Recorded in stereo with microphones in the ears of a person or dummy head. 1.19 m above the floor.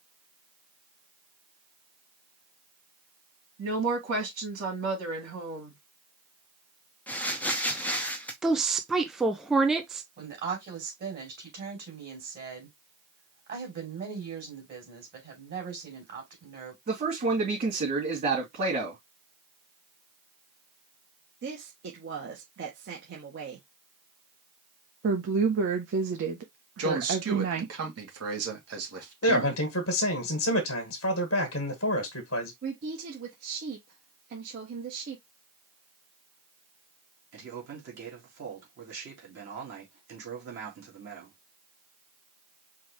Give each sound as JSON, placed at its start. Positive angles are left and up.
{"t": 3.6, "sound": "a woman speaking", "side_deg": -75, "distance_m": 3.0}
{"t": 7.1, "sound": "crumpling", "side_deg": 10, "distance_m": 0.6}
{"t": 8.4, "sound": "a woman speaking", "side_deg": 0, "distance_m": 0.6}
{"t": 10.2, "sound": "a woman speaking", "side_deg": -55, "distance_m": 3.0}
{"t": 16.9, "sound": "a man speaking", "side_deg": -45, "distance_m": 2.5}
{"t": 21.4, "sound": "a woman speaking", "side_deg": -55, "distance_m": 1.3}
{"t": 25.0, "sound": "a woman speaking", "side_deg": -75, "distance_m": 1.0}
{"t": 26.8, "sound": "a man speaking", "side_deg": -80, "distance_m": 2.5}
{"t": 29.2, "sound": "a man speaking", "side_deg": 70, "distance_m": 1.5}
{"t": 32.6, "sound": "a woman speaking", "side_deg": -55, "distance_m": 1.6}
{"t": 37.3, "sound": "a man speaking", "side_deg": -60, "distance_m": 2.0}